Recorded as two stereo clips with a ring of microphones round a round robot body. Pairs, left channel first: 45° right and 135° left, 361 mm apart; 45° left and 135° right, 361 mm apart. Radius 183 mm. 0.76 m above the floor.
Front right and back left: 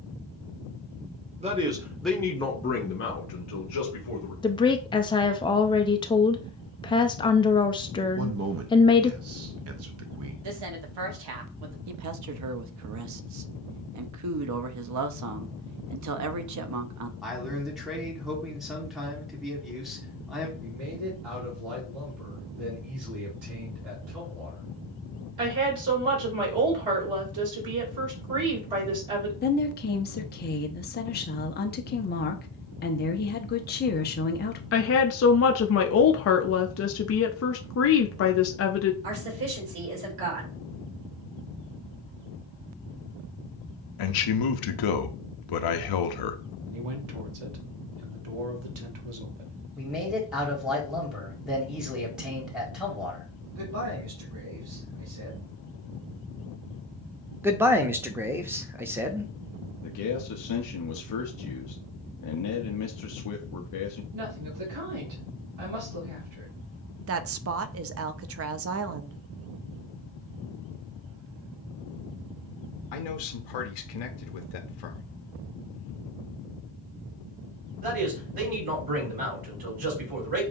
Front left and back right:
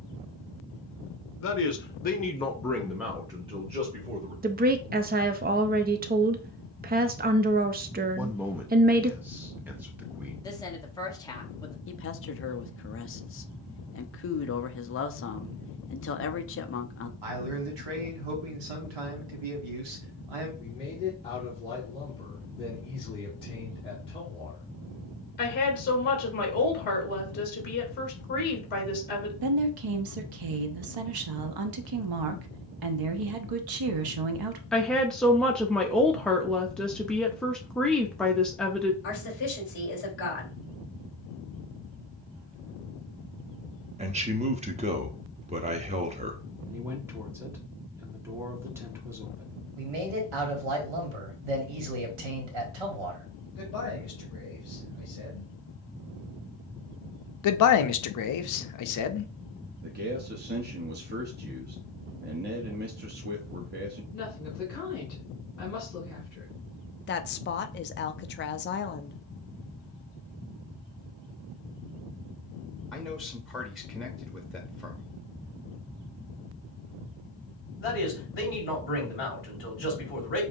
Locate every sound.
1.4 s a man speaking: 70° left, 1.2 m; by 4.3 s 75° right, 1.6 m
4.4 s a woman speaking: 105° right, 0.5 m
8.2 s a man speaking: 145° left, 0.5 m
10.4 s a woman speaking: 125° left, 1.3 m
11.9 s a man speaking: 95° left, 0.7 m
17.2 s a man speaking: 135° right, 1.8 m
20.6 s a man speaking: 120° left, 2.5 m
25.4 s a woman speaking: 110° left, 3 m
29.4 s a woman speaking: 110° right, 0.9 m
34.7 s a woman speaking: 40° right, 0.6 m
39.0 s a woman speaking: 105° left, 3 m
44.0 s a man speaking: 65° right, 0.8 m
46.7 s a man speaking: 140° left, 1.4 m
49.8 s a man speaking: 135° right, 1.7 m
53.5 s a man speaking: 90° left, 3.5 m
57.4 s a man speaking: 55° left, 0.7 m
59.8 s a man speaking: 75° right, 0.8 m
64.1 s a woman speaking: 90° left, 3 m
67.1 s a woman speaking: 95° left, 0.5 m
72.9 s a man speaking: 45° right, 0.8 m
77.8 s a man speaking: 105° left, 4 m